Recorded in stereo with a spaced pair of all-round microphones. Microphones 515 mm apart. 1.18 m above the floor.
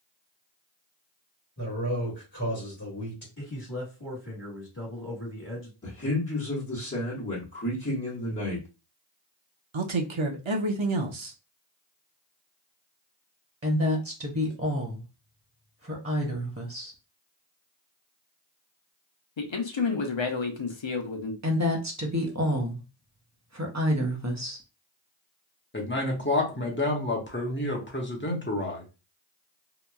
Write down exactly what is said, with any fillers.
The rogue causes the wheat. Icky's left forefinger was doubled over the edge. The hinges of the sand went creaking in the night. I'll take care of everything else. And that's to be all for either of us. The instrument was readily concealed within... And that's to be all for either of us. At nine o'clock, Madame la Première Présidente arrived.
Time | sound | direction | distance
1.6 | a man speaking | 35° left (ahead or behind) | 1.5 m
3.4 | a man speaking | 40° left (ahead or behind) | 1.7 m
5.8 | a man speaking | 25° left (ahead or behind) | 1.2 m
9.7 | a man speaking | 65° right (ahead or behind) | 0.6 m
13.6 | a woman speaking | 25° right (ahead or behind) | 0.6 m
19.4 | a man speaking | 60° left (ahead or behind) | 0.7 m
21.4 | a woman speaking | 30° right (ahead or behind) | 0.8 m
25.7 | a man speaking | 20° left (ahead or behind) | 0.7 m